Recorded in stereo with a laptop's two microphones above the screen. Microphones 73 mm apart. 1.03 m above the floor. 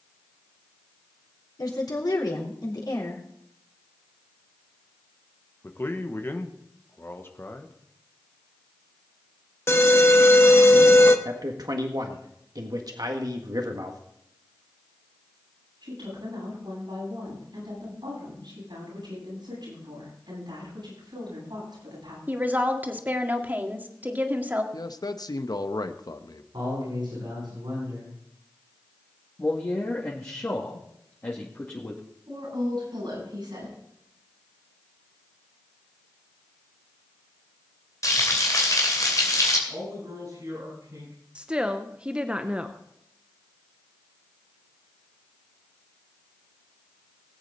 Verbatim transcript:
There's a delirium in the air. Quickly, Wigan, Quarles cried. Chapter twenty-one, in which I leave Rivermouth. She took them out one by one, and at the bottom she found what she had been searching for, and that which had filled her thoughts for the past. He resolved to spare no pains, to give himself. Yes, that seemed all right, thought Maeve. Always about to wonder. Moliere and Shaw, as he puts it with... Poor old fellow, he said. All the girls here are pink. Still, he did not know.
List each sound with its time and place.
1.6 s a woman speaking: 65° left (ahead or behind), 3.5 m
5.6 s a man speaking: 30° left (ahead or behind), 1.0 m
9.7 s an alarm: 35° left (ahead or behind), 1.3 m
11.2 s a man speaking: 60° right (ahead or behind), 1.6 m
15.8 s a woman speaking: 80° right, 9.5 m
22.3 s a woman speaking: 25° right (ahead or behind), 1.9 m
24.7 s a man speaking: 60° left (ahead or behind), 0.7 m
26.5 s a man speaking: 90° right, 7.5 m
29.4 s a man speaking: 35° left (ahead or behind), 2 m
32.3 s a woman speaking: 75° right (ahead or behind), 8.5 m
38.0 s frying: 50° left (ahead or behind), 2.5 m
39.7 s a man speaking: 65° right (ahead or behind), 9.5 m
41.4 s a woman speaking: 15° right (ahead or behind), 0.7 m